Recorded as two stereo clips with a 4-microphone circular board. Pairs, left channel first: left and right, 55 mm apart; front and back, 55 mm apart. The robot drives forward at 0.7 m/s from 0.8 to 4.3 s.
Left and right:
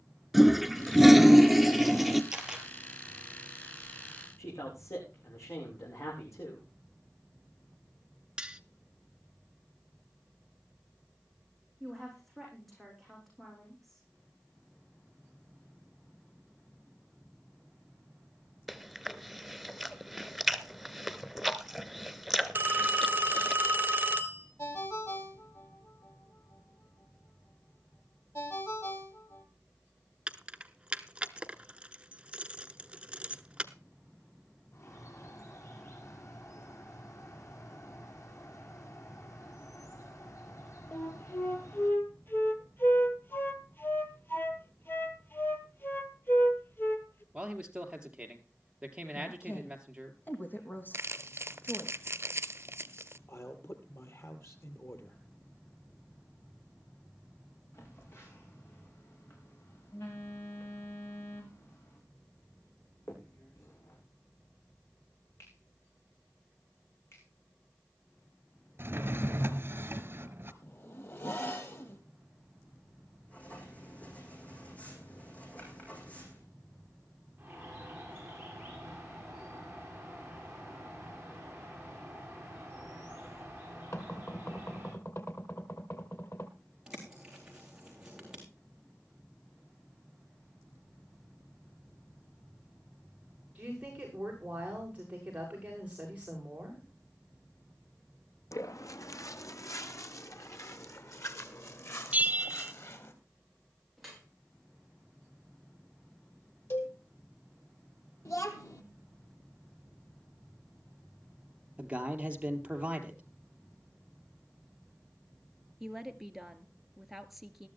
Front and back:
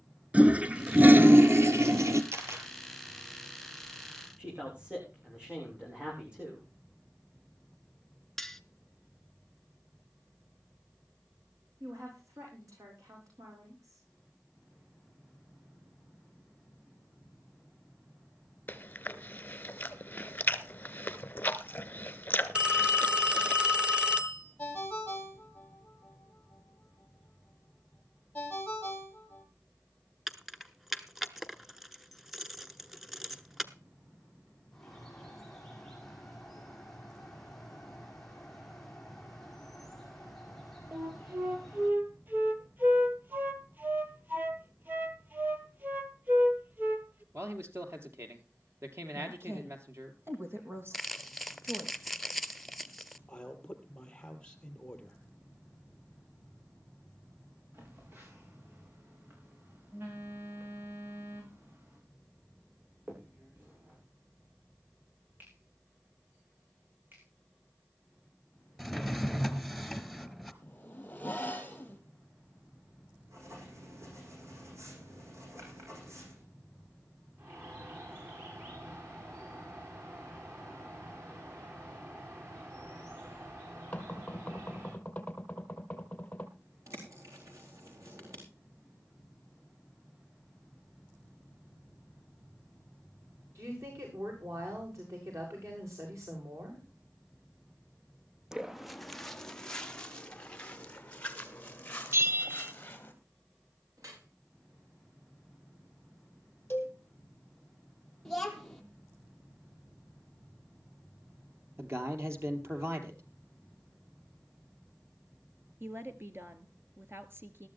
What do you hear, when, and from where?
0.3 s a toilet flushing: 175° right, 0.7 m; by 2.2 s straight behind, 1.5 m
2.3 s a camera shutter: 165° right, 2.5 m
4.4 s a man speaking: 105° left, 7 m
8.4 s cutlery clinking: 75° right, 0.6 m
11.8 s a woman speaking: 175° left, 6.5 m
18.7 s chewing: straight ahead, 0.9 m
22.6 s a phone ringing: 120° right, 1.0 m
24.6 s a ringtone: 55° left, 2.5 m
30.3 s keys jangling: 105° right, 0.8 m
34.7 s a bird: 80° left, 5 m
40.9 s a flute: 130° left, 1.4 m
47.3 s a man speaking: 160° right, 2.5 m
49.1 s a woman speaking: 140° left, 4 m
50.9 s crumpling: 90° right, 0.7 m
53.3 s a man speaking: 70° left, 2.5 m
57.7 s a phone buzzing: 130° left, 7 m
63.1 s a finger snap: 120° left, 7.5 m
68.8 s a drawer: 95° right, 1.1 m
70.6 s a zipper: 55° left, 3 m
73.3 s writing: 150° left, 6.5 m
77.4 s a bird: 155° right, 8 m
83.9 s knocking: 60° left, 2 m
86.9 s a bird: 170° right, 3.5 m
93.5 s a woman speaking: 160° right, 9 m
98.5 s footsteps: 100° left, 1.0 m; by 103.1 s 60° left, 4 m
102.1 s a bell: 150° right, 0.8 m
104.0 s dripping: straight behind, 9 m
106.7 s a cowbell: 45° left, 2 m
108.2 s a child speaking: 80° left, 3 m
111.8 s a man speaking: 155° right, 2.5 m
115.8 s a woman speaking: 175° right, 1.5 m